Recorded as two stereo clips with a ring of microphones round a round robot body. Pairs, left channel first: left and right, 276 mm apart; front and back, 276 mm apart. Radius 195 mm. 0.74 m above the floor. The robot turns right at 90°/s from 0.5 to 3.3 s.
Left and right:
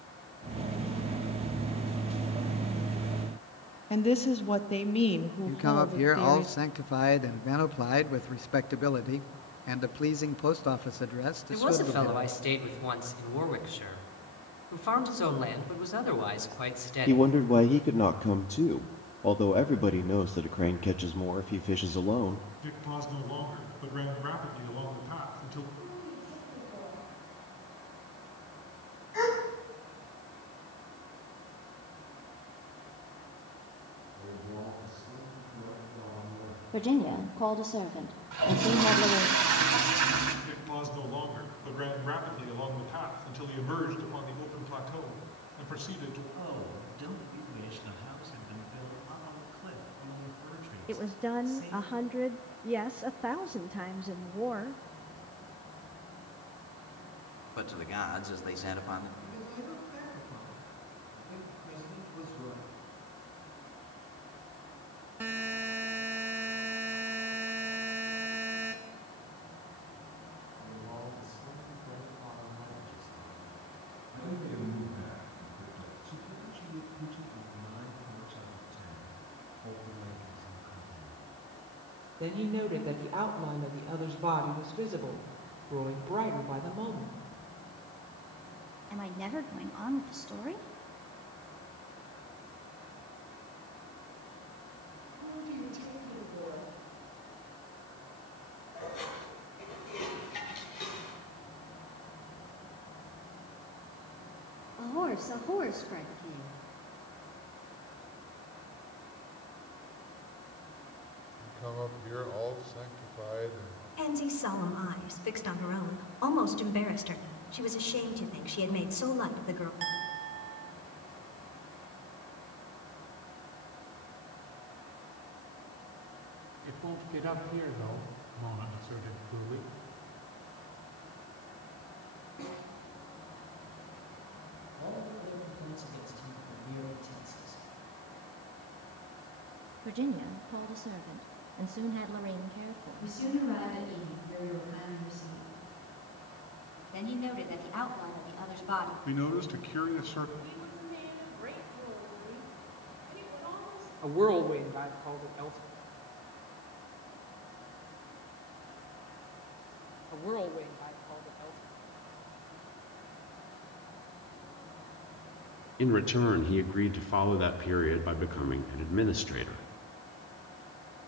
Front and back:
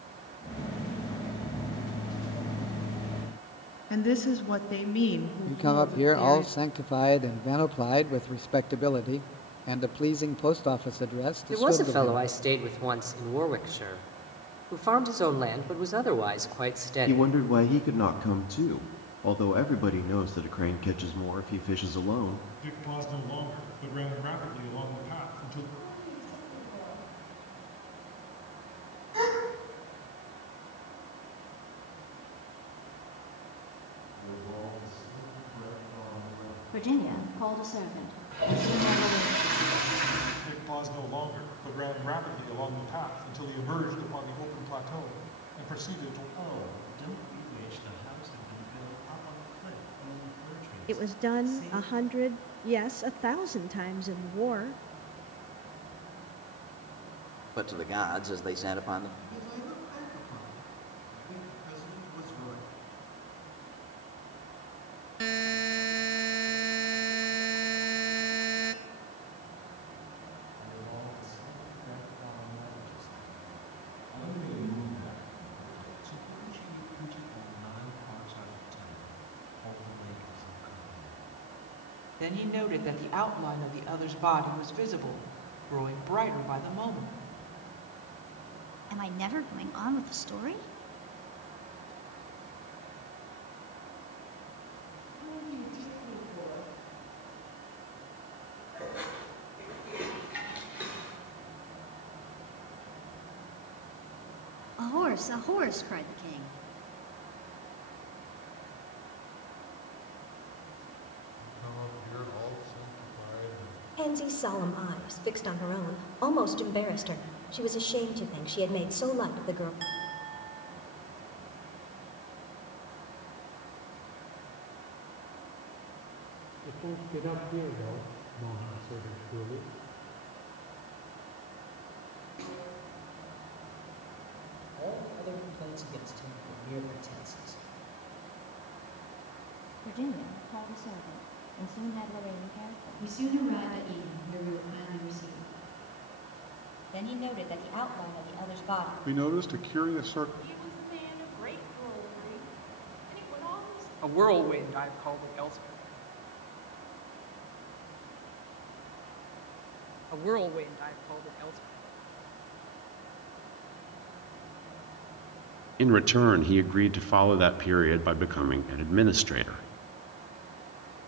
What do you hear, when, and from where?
3.9 s a woman speaking: 25° left, 1.5 m
5.5 s a man speaking: 70° left, 0.7 m
11.5 s a man speaking: 105° left, 2.0 m
17.1 s a man speaking: 25° left, 1.0 m
22.6 s a man speaking: 60° left, 5.5 m
25.7 s a woman speaking: 175° right, 5 m
29.1 s a gasp: 110° left, 6 m
34.1 s a man speaking: 165° right, 6.5 m
36.7 s a woman speaking: 20° left, 1.6 m
38.3 s a toilet flushing: 110° right, 3 m
40.5 s a man speaking: 75° left, 5 m
46.4 s a man speaking: 140° right, 3.5 m
50.9 s a woman speaking: 170° right, 0.5 m
57.6 s a man speaking: 105° left, 1.9 m
59.2 s a man speaking: 145° left, 6.5 m
65.2 s a buzzer: 170° right, 1.1 m
70.6 s a man speaking: 130° left, 6 m
74.1 s a man speaking: 155° right, 6 m
76.0 s a man speaking: 160° right, 3.5 m
82.2 s a woman speaking: 165° right, 2 m
88.9 s a woman speaking: straight behind, 1.0 m
95.2 s a woman speaking: 120° right, 10 m
98.7 s dishes clattering: 95° left, 8 m
104.8 s a woman speaking: 170° left, 1.5 m
111.4 s a man speaking: 5° left, 3 m
114.0 s a woman speaking: 75° left, 3 m
119.8 s a clink: 120° right, 1.6 m
126.6 s a man speaking: 110° right, 1.9 m
132.4 s a snare drum: 155° left, 7 m
134.8 s a man speaking: 125° left, 4 m
139.8 s a woman speaking: 65° right, 1.1 m
143.0 s a woman speaking: 115° left, 7.5 m
146.9 s a woman speaking: 70° left, 4.5 m
149.1 s a man speaking: 105° left, 1.7 m
150.4 s a woman speaking: 155° right, 3 m
154.0 s a woman speaking: 165° right, 1.4 m
160.1 s a woman speaking: 150° left, 0.8 m
165.8 s a man speaking: 145° left, 1.1 m